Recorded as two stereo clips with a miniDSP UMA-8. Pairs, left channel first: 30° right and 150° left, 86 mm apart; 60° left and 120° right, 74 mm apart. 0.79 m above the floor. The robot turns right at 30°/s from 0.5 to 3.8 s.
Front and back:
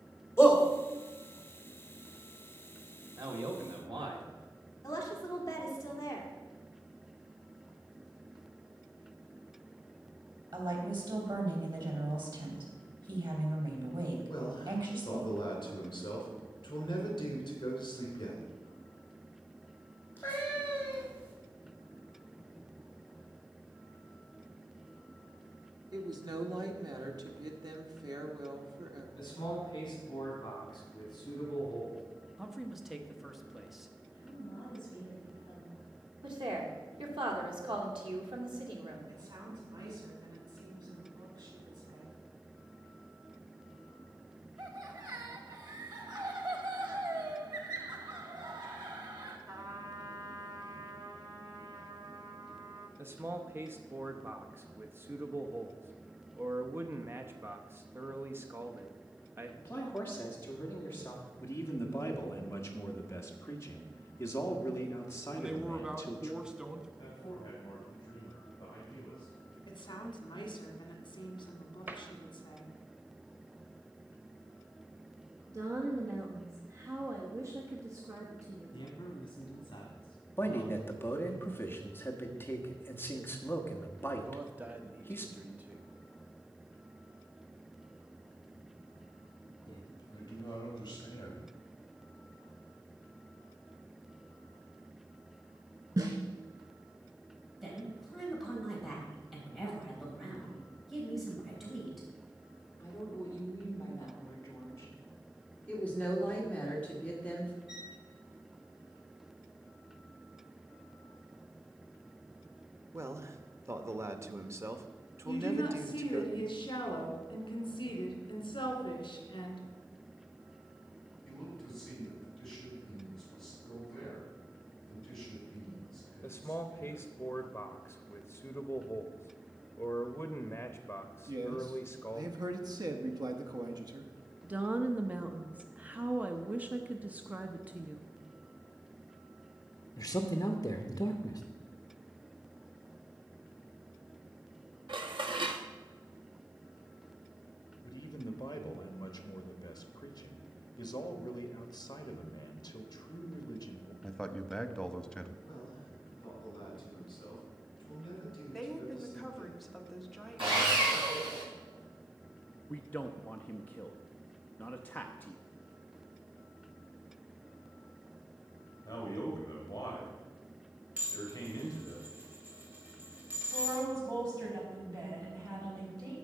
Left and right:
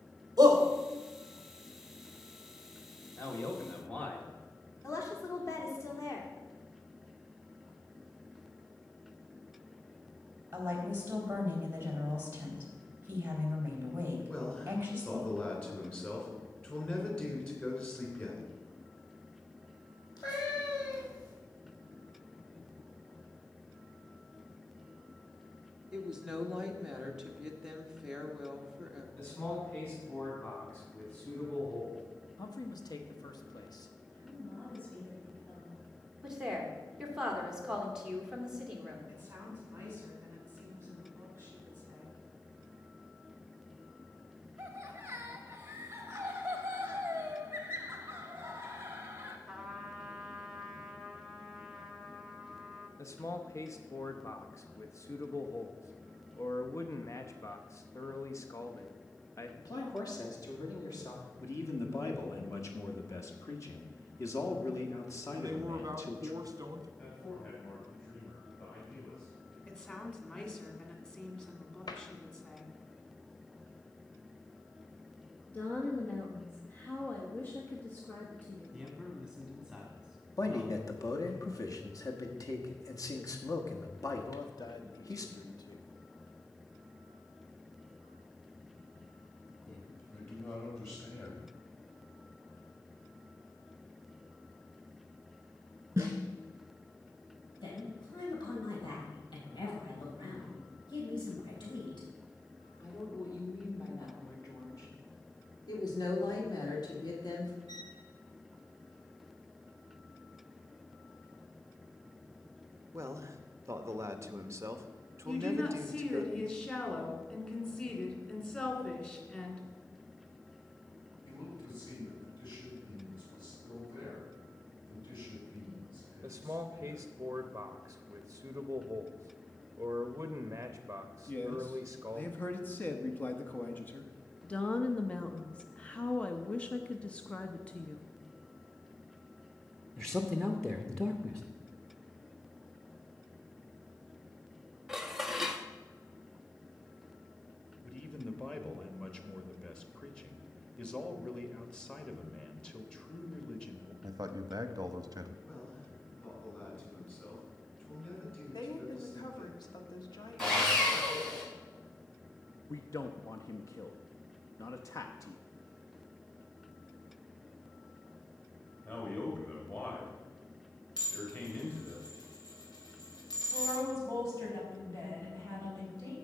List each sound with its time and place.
0.4 s a shout: 90° right, 3 m; by 0.6 s 85° right, 3 m
3.2 s a man speaking: 115° left, 2.0 m; by 4.3 s 130° left, 2.0 m
4.8 s a woman speaking: 20° left, 2 m
10.5 s a woman speaking: 175° left, 3 m
14.3 s a man speaking: 5° right, 3 m
20.2 s a cat meowing: 35° left, 3.5 m
25.9 s a woman speaking: 160° left, 1.5 m
29.2 s a man speaking: 5° left, 5 m
32.4 s a man speaking: 60° left, 1.2 m
34.1 s a woman speaking: 5° right, 5.5 m
36.2 s a woman speaking: 160° left, 2 m
39.1 s a woman speaking: straight behind, 5 m
44.6 s laughter: 175° right, 1.9 m
49.5 s a trumpet: 160° left, 1.1 m
53.0 s a man speaking: 95° left, 0.8 m
59.6 s a man speaking: 30° left, 1.6 m
61.4 s a man speaking: 25° left, 1.5 m
65.3 s a man speaking: 130° right, 1.0 m
67.0 s a man speaking: 5° left, 3.5 m
69.7 s a woman speaking: 15° right, 1.8 m
71.9 s a cupboard door: 85° left, 1.1 m
75.5 s a woman speaking: 115° left, 1.3 m
78.7 s a man speaking: 20° right, 1.4 m
80.4 s a man speaking: 30° left, 1.2 m
84.2 s a man speaking: 80° left, 1.1 m
89.7 s a man speaking: 5° left, 4 m
96.0 s a snare drum: 170° right, 2.5 m
97.6 s a woman speaking: 60° left, 4 m
102.8 s a woman speaking: 25° left, 3 m
105.7 s a woman speaking: 40° left, 2 m
107.7 s a violin: 65° left, 2 m
112.9 s a man speaking: 160° right, 0.8 m
115.2 s a woman speaking: 10° right, 2.5 m
121.2 s a man speaking: 50° left, 5.5 m
126.2 s a man speaking: 80° right, 0.6 m
131.3 s a man speaking: 120° left, 1.1 m
134.4 s a woman speaking: 105° left, 0.7 m
140.0 s a man speaking: 20° right, 0.7 m
144.9 s dishes clattering: 155° left, 0.9 m
147.8 s a man speaking: 15° right, 1.1 m
154.0 s a man speaking: 110° right, 0.7 m
155.4 s a man speaking: straight ahead, 4 m
158.5 s a woman speaking: 55° left, 1.3 m
160.4 s sawing: 145° left, 5 m
162.7 s a man speaking: 35° left, 0.6 m
168.8 s a man speaking: straight ahead, 1.9 m
171.0 s dishes clattering: 80° left, 3 m
173.5 s a woman speaking: 110° left, 4.5 m